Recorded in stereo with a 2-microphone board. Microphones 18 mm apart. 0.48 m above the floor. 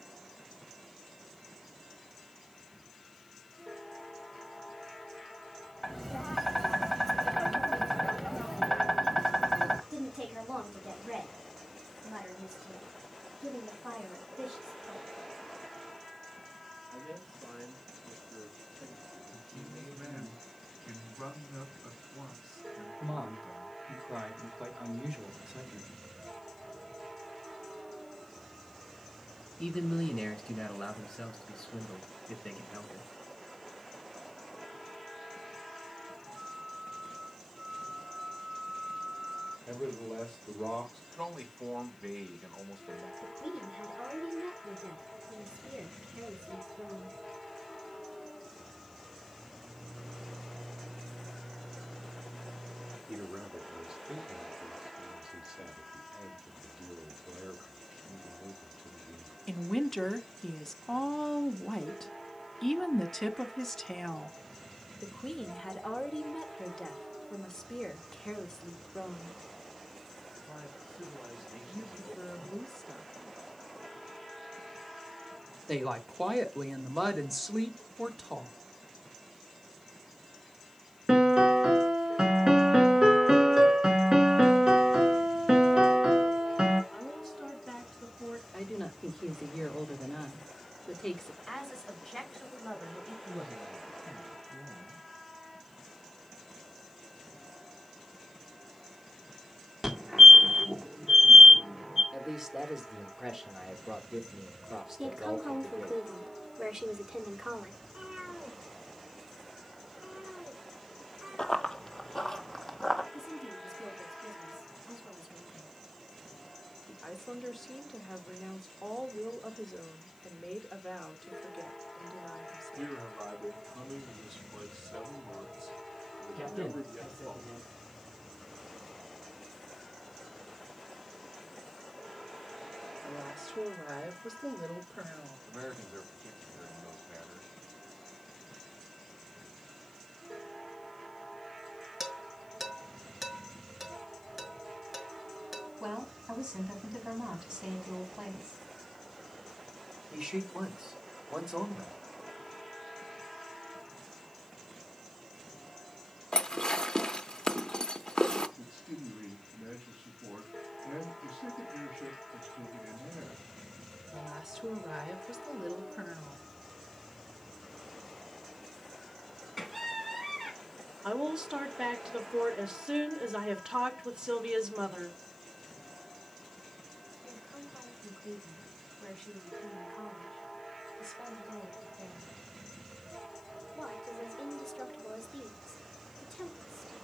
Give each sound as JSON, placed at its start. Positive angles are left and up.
{"t": 5.8, "sound": "tapping", "side_deg": 5, "distance_m": 1.0}
{"t": 9.9, "sound": "a woman speaking", "side_deg": -15, "distance_m": 4.5}
{"t": 16.9, "sound": "a man speaking", "side_deg": 10, "distance_m": 6.0}
{"t": 19.3, "sound": "a man speaking", "side_deg": 5, "distance_m": 4.5}
{"t": 23.0, "sound": "a man speaking", "side_deg": -30, "distance_m": 1.7}
{"t": 29.6, "sound": "a man speaking", "side_deg": 45, "distance_m": 2.5}
{"t": 36.3, "sound": "a flute", "side_deg": -40, "distance_m": 2.5}
{"t": 39.7, "sound": "a man speaking", "side_deg": 15, "distance_m": 2.0}
{"t": 41.1, "sound": "a man speaking", "side_deg": -25, "distance_m": 2.0}
{"t": 43.2, "sound": "a woman speaking", "side_deg": -65, "distance_m": 3.0}
{"t": 49.4, "sound": "a microwave", "side_deg": -45, "distance_m": 2.5}
{"t": 53.1, "sound": "a man speaking", "side_deg": -30, "distance_m": 1.3}
{"t": 59.5, "sound": "a woman speaking", "side_deg": 20, "distance_m": 0.7}
{"t": 65.0, "sound": "a woman speaking", "side_deg": 30, "distance_m": 1.1}
{"t": 70.3, "sound": "a man speaking", "side_deg": 20, "distance_m": 3.0}
{"t": 71.7, "sound": "a woman speaking", "side_deg": 20, "distance_m": 0.8}
{"t": 75.7, "sound": "a woman speaking", "side_deg": -10, "distance_m": 1.0}
{"t": 81.1, "sound": "a piano", "side_deg": -25, "distance_m": 1.4}
{"t": 86.9, "sound": "a woman speaking", "side_deg": 10, "distance_m": 4.0}
{"t": 88.5, "sound": "a woman speaking", "side_deg": 25, "distance_m": 1.4}
{"t": 91.5, "sound": "a woman speaking", "side_deg": 20, "distance_m": 3.5}
{"t": 93.2, "sound": "a man speaking", "side_deg": 40, "distance_m": 3.0}
{"t": 99.8, "sound": "a fire alarm", "side_deg": -15, "distance_m": 1.8}
{"t": 102.1, "sound": "a man speaking", "side_deg": -25, "distance_m": 1.2}
{"t": 105.0, "sound": "a woman speaking", "side_deg": -30, "distance_m": 1.5}
{"t": 107.8, "sound": "a cat meowing", "side_deg": -65, "distance_m": 2.0}
{"t": 111.4, "sound": "running footsteps", "side_deg": 45, "distance_m": 0.6}
{"t": 113.1, "sound": "a woman speaking", "side_deg": -5, "distance_m": 5.0}
{"t": 116.9, "sound": "a woman speaking", "side_deg": 10, "distance_m": 1.2}
{"t": 122.8, "sound": "a man speaking", "side_deg": 0, "distance_m": 3.5}
{"t": 126.3, "sound": "a man speaking", "side_deg": 20, "distance_m": 3.5}
{"t": 133.0, "sound": "a woman speaking", "side_deg": 10, "distance_m": 6.5}
{"t": 135.5, "sound": "a man speaking", "side_deg": 5, "distance_m": 3.0}
{"t": 142.0, "sound": "dishes clattering", "side_deg": -10, "distance_m": 2.0}
{"t": 145.8, "sound": "a woman speaking", "side_deg": -30, "distance_m": 4.0}
{"t": 150.1, "sound": "a man speaking", "side_deg": -30, "distance_m": 2.5}
{"t": 156.3, "sound": "dishes clattering", "side_deg": 45, "distance_m": 0.7}
{"t": 158.6, "sound": "a man speaking", "side_deg": -15, "distance_m": 4.0}
{"t": 164.1, "sound": "a woman speaking", "side_deg": -15, "distance_m": 1.5}
{"t": 169.6, "sound": "a squeak", "side_deg": 10, "distance_m": 1.1}
{"t": 171.0, "sound": "a woman speaking", "side_deg": -40, "distance_m": 1.2}
{"t": 177.2, "sound": "a woman speaking", "side_deg": 25, "distance_m": 3.5}
{"t": 183.8, "sound": "a woman speaking", "side_deg": 25, "distance_m": 1.6}